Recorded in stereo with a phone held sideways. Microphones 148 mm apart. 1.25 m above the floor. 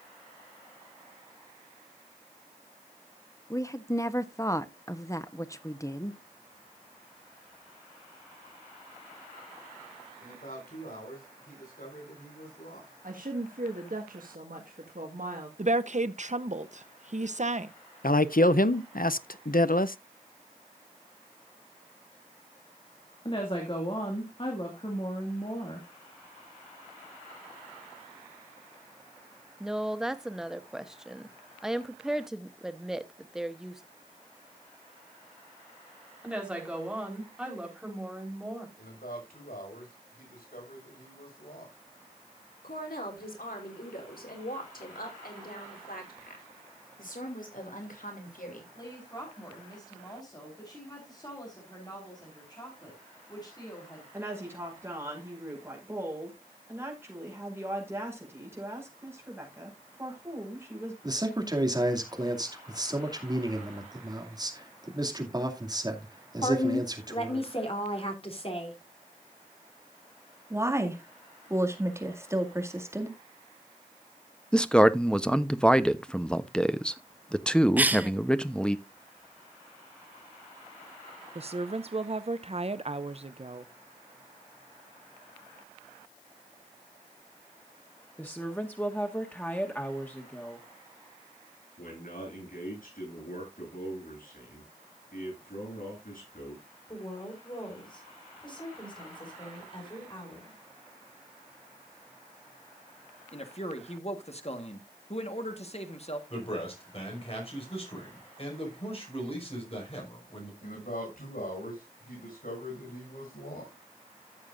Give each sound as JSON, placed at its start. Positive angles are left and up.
{"t": 3.5, "sound": "a woman speaking", "side_deg": 20, "distance_m": 0.7}
{"t": 10.2, "sound": "a man speaking", "side_deg": 85, "distance_m": 9.0}
{"t": 13.0, "sound": "a woman speaking", "side_deg": -70, "distance_m": 1.6}
{"t": 15.6, "sound": "a woman speaking", "side_deg": -55, "distance_m": 0.8}
{"t": 18.0, "sound": "a man speaking", "side_deg": 75, "distance_m": 0.6}
{"t": 23.2, "sound": "a woman speaking", "side_deg": 35, "distance_m": 2.0}
{"t": 29.6, "sound": "a woman speaking", "side_deg": -5, "distance_m": 1.0}
{"t": 36.2, "sound": "a woman speaking", "side_deg": -5, "distance_m": 4.0}
{"t": 38.8, "sound": "a man speaking", "side_deg": 85, "distance_m": 5.5}
{"t": 42.6, "sound": "a woman speaking", "side_deg": 85, "distance_m": 3.5}
{"t": 47.0, "sound": "a woman speaking", "side_deg": 65, "distance_m": 2.5}
{"t": 48.8, "sound": "a woman speaking", "side_deg": 30, "distance_m": 4.0}
{"t": 54.1, "sound": "a woman speaking", "side_deg": -15, "distance_m": 5.5}
{"t": 61.0, "sound": "a man speaking", "side_deg": -25, "distance_m": 2.5}
{"t": 66.4, "sound": "a woman speaking", "side_deg": 40, "distance_m": 3.0}
{"t": 70.5, "sound": "a woman speaking", "side_deg": -15, "distance_m": 2.0}
{"t": 74.5, "sound": "a man speaking", "side_deg": 5, "distance_m": 0.7}
{"t": 77.8, "sound": "a cough", "side_deg": -10, "distance_m": 0.6}
{"t": 81.3, "sound": "a woman speaking", "side_deg": -45, "distance_m": 0.5}
{"t": 88.2, "sound": "a woman speaking", "side_deg": 10, "distance_m": 1.1}
{"t": 91.8, "sound": "a man speaking", "side_deg": 75, "distance_m": 9.0}
{"t": 96.9, "sound": "a woman speaking", "side_deg": 35, "distance_m": 6.0}
{"t": 103.3, "sound": "a man speaking", "side_deg": 45, "distance_m": 1.4}
{"t": 106.3, "sound": "a man speaking", "side_deg": 45, "distance_m": 5.5}
{"t": 110.6, "sound": "a man speaking", "side_deg": 80, "distance_m": 7.5}